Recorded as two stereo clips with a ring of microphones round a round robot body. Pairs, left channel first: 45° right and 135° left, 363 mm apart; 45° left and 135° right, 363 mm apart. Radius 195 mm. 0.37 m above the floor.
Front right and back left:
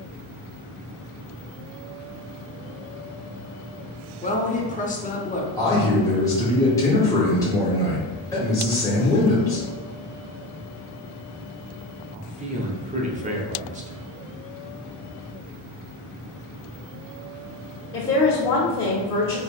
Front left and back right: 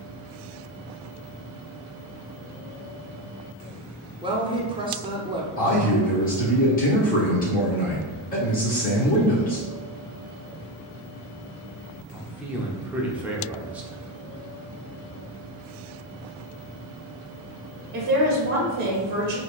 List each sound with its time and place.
4.2 s a woman speaking: 80° right, 0.8 m
5.6 s a man speaking: 25° left, 1.3 m
12.1 s a man speaking: 145° left, 0.8 m
17.9 s a woman speaking: 90° right, 1.1 m